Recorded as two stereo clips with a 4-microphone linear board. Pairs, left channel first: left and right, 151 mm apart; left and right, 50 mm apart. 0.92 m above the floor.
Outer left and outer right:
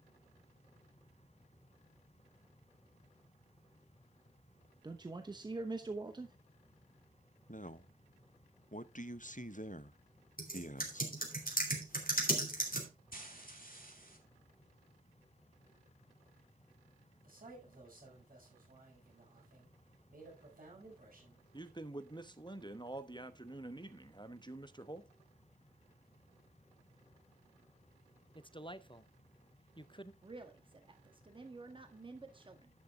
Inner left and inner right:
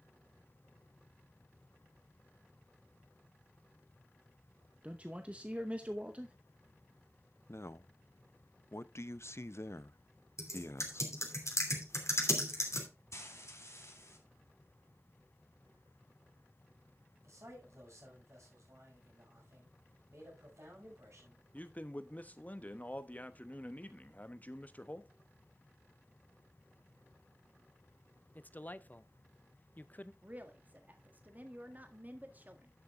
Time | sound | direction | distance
4.8 | a man speaking | 30° right (ahead or behind) | 0.8 m
7.5 | a man speaking | 60° left (ahead or behind) | 0.5 m
10.4 | typing on a keyboard | 70° left (ahead or behind) | 3 m
13.1 | frying | 70° left (ahead or behind) | 2.5 m
17.2 | a man speaking | 75° right (ahead or behind) | 6 m
21.5 | a man speaking | 30° left (ahead or behind) | 0.9 m
28.4 | a man speaking | 35° left (ahead or behind) | 0.6 m
30.2 | a woman speaking | 35° right (ahead or behind) | 1.4 m